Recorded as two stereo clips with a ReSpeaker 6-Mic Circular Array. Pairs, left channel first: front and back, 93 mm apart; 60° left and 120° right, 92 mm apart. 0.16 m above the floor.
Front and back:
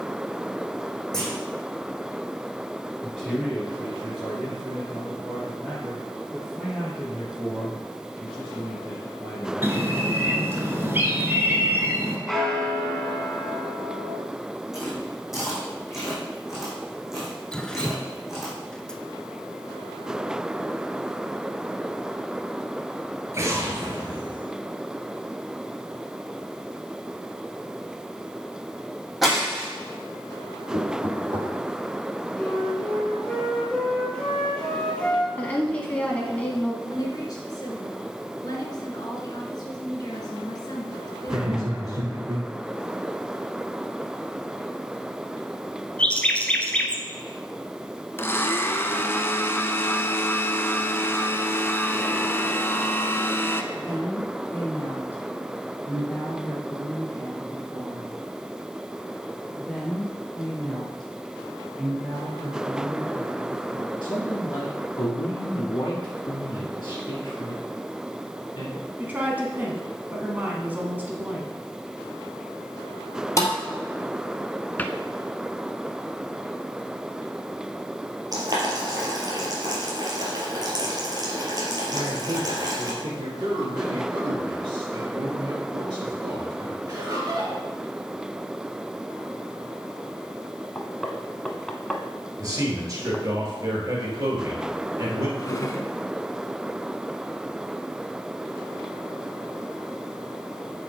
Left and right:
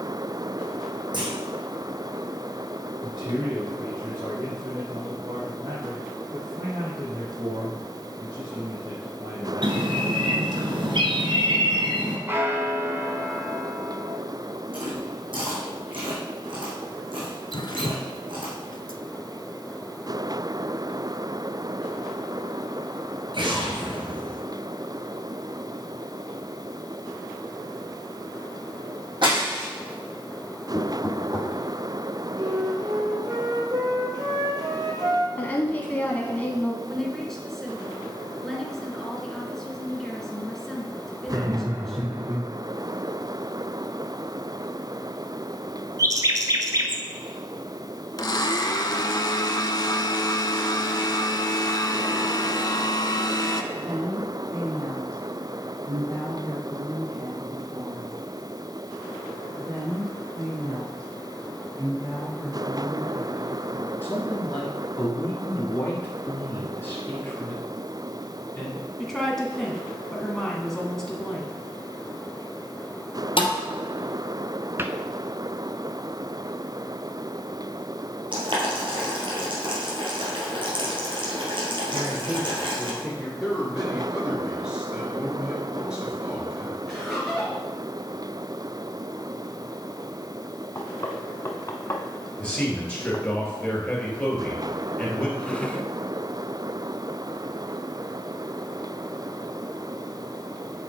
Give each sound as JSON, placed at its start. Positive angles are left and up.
{"t": 1.1, "sound": "a clunk", "azimuth_deg": -85, "distance_m": 3.0}
{"t": 3.0, "sound": "a man speaking", "azimuth_deg": -100, "distance_m": 4.0}
{"t": 9.6, "sound": "a bird", "azimuth_deg": -120, "distance_m": 1.3}
{"t": 12.3, "sound": "a bell", "azimuth_deg": -85, "distance_m": 1.2}
{"t": 14.7, "sound": "chewing", "azimuth_deg": -95, "distance_m": 3.0}
{"t": 17.5, "sound": "dripping", "azimuth_deg": 80, "distance_m": 0.5}
{"t": 23.3, "sound": "an explosion", "azimuth_deg": -125, "distance_m": 1.6}
{"t": 29.2, "sound": "breaking glass", "azimuth_deg": -95, "distance_m": 4.0}
{"t": 30.7, "sound": "knocking", "azimuth_deg": -165, "distance_m": 3.0}
{"t": 32.4, "sound": "a flute", "azimuth_deg": -80, "distance_m": 1.8}
{"t": 35.4, "sound": "a woman speaking", "azimuth_deg": 35, "distance_m": 1.0}
{"t": 36.9, "sound": "a woman speaking", "azimuth_deg": -25, "distance_m": 2.0}
{"t": 41.3, "sound": "laughter", "azimuth_deg": -175, "distance_m": 2.5}
{"t": 46.0, "sound": "a bird", "azimuth_deg": -75, "distance_m": 0.9}
{"t": 48.2, "sound": "a blender", "azimuth_deg": 55, "distance_m": 0.6}
{"t": 53.7, "sound": "a woman speaking", "azimuth_deg": -65, "distance_m": 2.5}
{"t": 59.5, "sound": "a woman speaking", "azimuth_deg": -85, "distance_m": 2.0}
{"t": 64.0, "sound": "a man speaking", "azimuth_deg": 0, "distance_m": 1.7}
{"t": 69.0, "sound": "a woman speaking", "azimuth_deg": 140, "distance_m": 1.7}
{"t": 73.4, "sound": "a thud", "azimuth_deg": 50, "distance_m": 2.0}
{"t": 74.8, "sound": "a cupboard door", "azimuth_deg": -65, "distance_m": 0.5}
{"t": 78.3, "sound": "boiling", "azimuth_deg": -140, "distance_m": 2.5}
{"t": 81.9, "sound": "a man speaking", "azimuth_deg": 170, "distance_m": 3.0}
{"t": 83.4, "sound": "a man speaking", "azimuth_deg": 160, "distance_m": 3.0}
{"t": 86.9, "sound": "laughter", "azimuth_deg": 145, "distance_m": 3.0}
{"t": 90.8, "sound": "knocking", "azimuth_deg": 80, "distance_m": 0.9}
{"t": 92.4, "sound": "a man speaking", "azimuth_deg": 135, "distance_m": 3.0}
{"t": 95.4, "sound": "a drawer", "azimuth_deg": -10, "distance_m": 0.7}